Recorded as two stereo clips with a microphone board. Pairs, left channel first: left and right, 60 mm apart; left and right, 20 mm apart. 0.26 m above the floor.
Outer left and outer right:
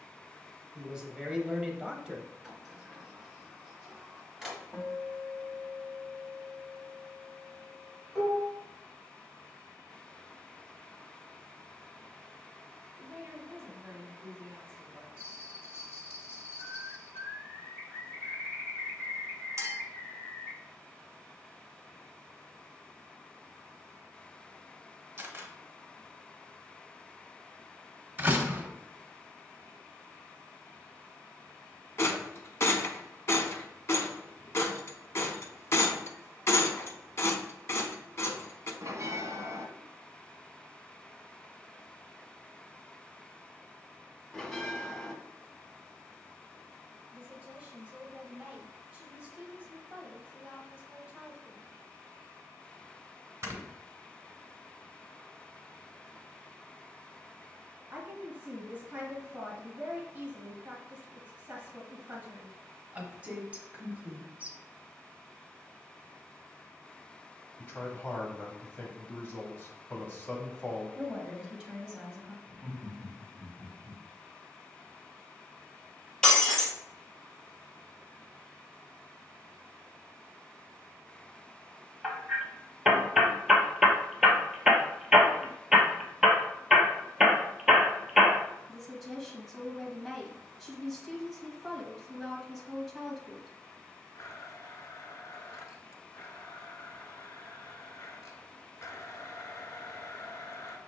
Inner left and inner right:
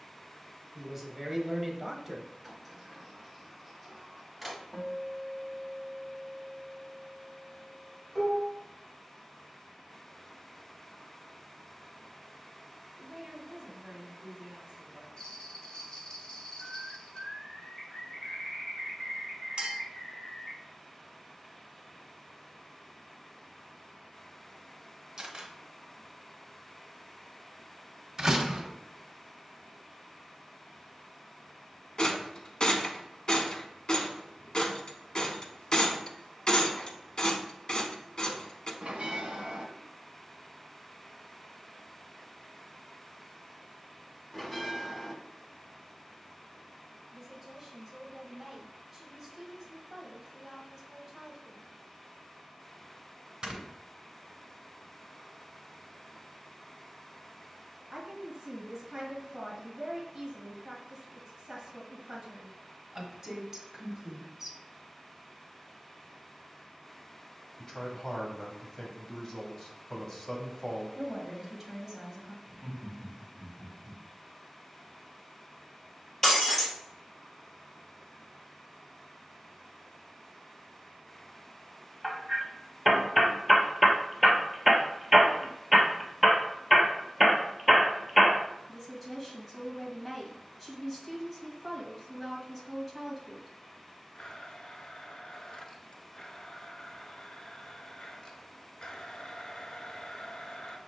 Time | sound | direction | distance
0.8 | a man speaking | 15° right (ahead or behind) | 0.9 m
2.4 | a sliding door | 5° right (ahead or behind) | 1.6 m
4.7 | a guitar | 25° left (ahead or behind) | 1.1 m
8.2 | dishes clattering | 5° left (ahead or behind) | 2.5 m
13.0 | a woman speaking | 40° right (ahead or behind) | 1.8 m
15.2 | a bell | 40° left (ahead or behind) | 0.9 m
16.6 | a bird | 5° left (ahead or behind) | 1.1 m
19.6 | a clink | 55° right (ahead or behind) | 0.9 m
25.2 | a camera shutter | 35° right (ahead or behind) | 1.0 m
28.2 | a door slam | 30° right (ahead or behind) | 0.8 m
32.0 | a rattle | 50° left (ahead or behind) | 0.7 m
38.8 | a bell | 60° right (ahead or behind) | 1.2 m
44.3 | a bell | 10° left (ahead or behind) | 0.7 m
47.1 | a woman speaking | 20° right (ahead or behind) | 1.0 m
53.4 | snoring | 45° right (ahead or behind) | 1.5 m
57.9 | a woman speaking | 25° right (ahead or behind) | 1.5 m
62.9 | a woman speaking | 25° right (ahead or behind) | 1.0 m
67.6 | a man speaking | 30° left (ahead or behind) | 1.4 m
71.0 | a woman speaking | 15° right (ahead or behind) | 1.6 m
72.5 | laughter | 20° left (ahead or behind) | 1.4 m
76.2 | breaking glass | 10° left (ahead or behind) | 1.6 m
82.0 | hammering | 10° right (ahead or behind) | 1.2 m
88.7 | a woman speaking | 5° left (ahead or behind) | 1.4 m
94.2 | a blender | 55° left (ahead or behind) | 0.7 m